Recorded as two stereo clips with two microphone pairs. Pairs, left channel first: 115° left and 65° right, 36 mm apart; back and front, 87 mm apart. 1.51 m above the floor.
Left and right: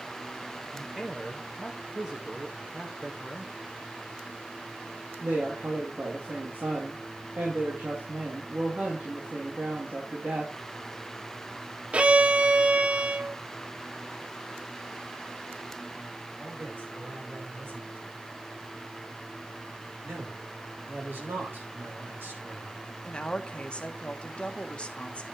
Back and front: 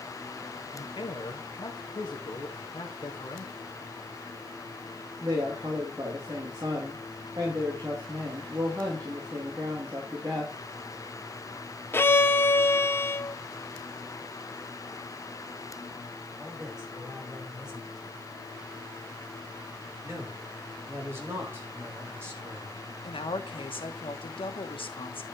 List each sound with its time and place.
0.7 s a man speaking: 145° right, 1.3 m
5.2 s a woman speaking: 45° right, 3 m
11.9 s a violin: 120° right, 0.6 m
16.4 s a man speaking: 80° right, 5 m
20.0 s a man speaking: 60° right, 4 m
23.0 s a woman speaking: 175° left, 1.5 m